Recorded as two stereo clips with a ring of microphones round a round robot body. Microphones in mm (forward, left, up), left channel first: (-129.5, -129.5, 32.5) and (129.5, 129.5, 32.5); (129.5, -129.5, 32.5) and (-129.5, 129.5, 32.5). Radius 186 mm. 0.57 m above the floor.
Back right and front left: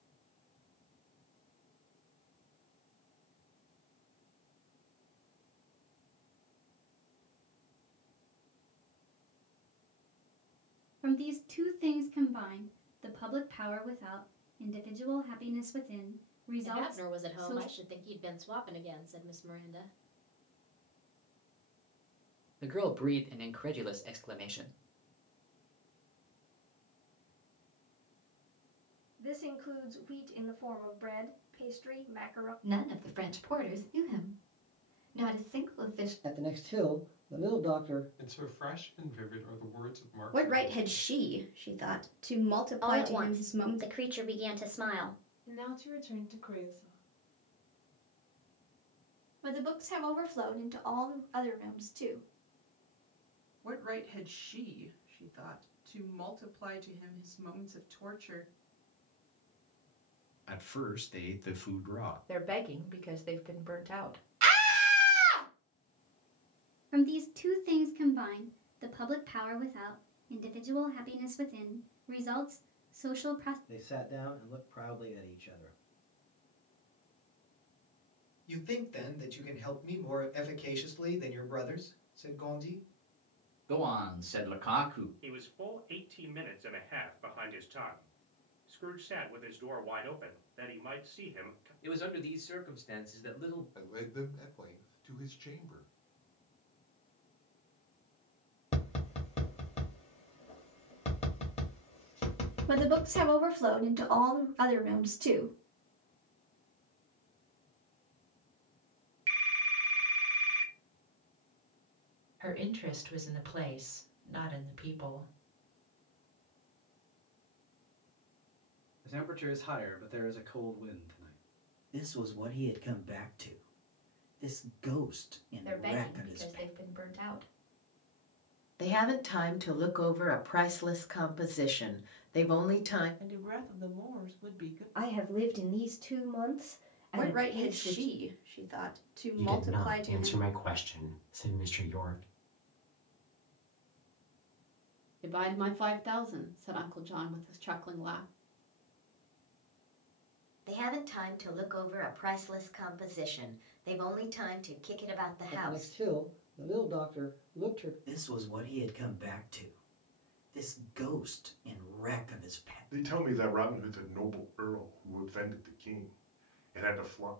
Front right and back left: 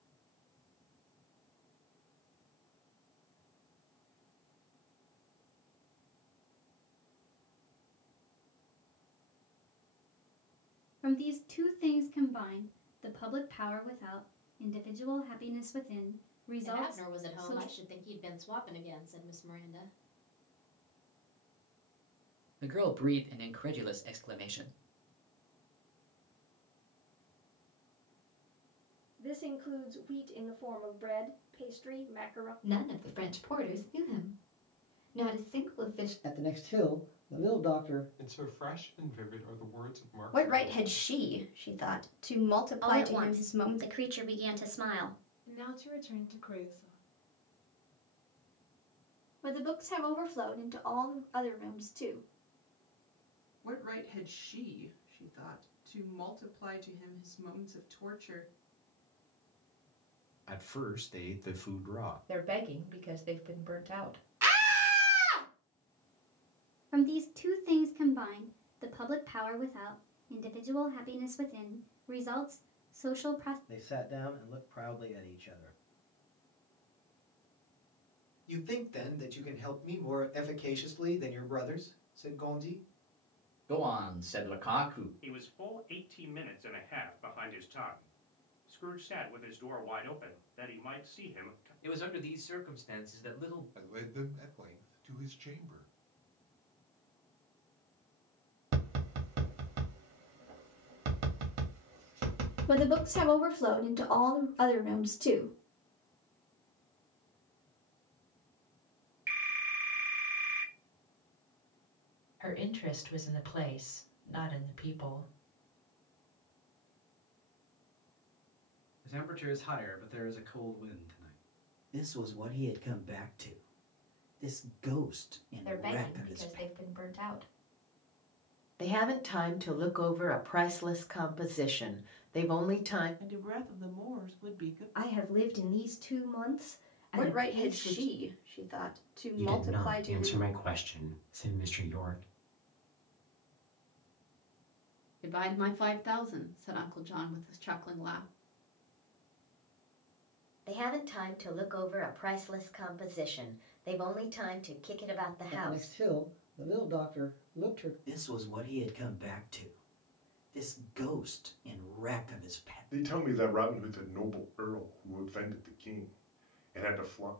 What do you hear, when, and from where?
11.0 s a woman speaking: straight ahead, 0.7 m
16.6 s a woman speaking: 15° left, 0.9 m
22.6 s a man speaking: 130° left, 0.6 m
29.2 s a woman speaking: 70° left, 1.4 m
32.6 s a woman speaking: 25° left, 1.4 m
36.2 s a man speaking: 5° right, 0.6 m
38.2 s a man speaking: 80° right, 1.5 m
40.3 s a woman speaking: 20° right, 0.8 m
42.8 s a woman speaking: 130° left, 0.6 m
45.5 s a woman speaking: 70° right, 0.8 m
49.4 s a woman speaking: 35° left, 1.0 m
53.6 s a woman speaking: 10° left, 1.6 m
60.5 s a man speaking: 120° right, 0.6 m
62.3 s a woman speaking: 140° left, 0.8 m
64.4 s a scream: 50° left, 1.2 m
66.9 s a woman speaking: 65° left, 0.6 m
73.7 s a man speaking: 80° right, 0.7 m
78.5 s a man speaking: 90° right, 1.6 m
83.7 s a man speaking: 50° left, 0.8 m
85.2 s a man speaking: 10° left, 1.1 m
91.8 s a man speaking: 75° right, 1.1 m
93.8 s a man speaking: 165° left, 0.8 m
98.7 s tapping: 155° left, 0.7 m
102.7 s a woman speaking: 25° left, 1.0 m
109.3 s a phone ringing: 55° left, 0.6 m
112.4 s a woman speaking: 15° right, 1.7 m
119.0 s a man speaking: 30° right, 1.4 m
121.9 s a man speaking: 85° left, 1.4 m
125.7 s a woman speaking: 15° right, 1.8 m
128.8 s a woman speaking: 130° right, 0.6 m
133.2 s a woman speaking: 100° left, 0.8 m
134.9 s a woman speaking: 30° right, 0.7 m
137.2 s a woman speaking: 40° left, 1.0 m
139.4 s a woman speaking: 100° right, 1.9 m
145.2 s a woman speaking: 15° right, 0.7 m
150.7 s a woman speaking: 50° left, 0.9 m
155.5 s a man speaking: 105° left, 0.6 m
158.1 s a man speaking: 40° left, 1.4 m
162.9 s a man speaking: 45° left, 1.1 m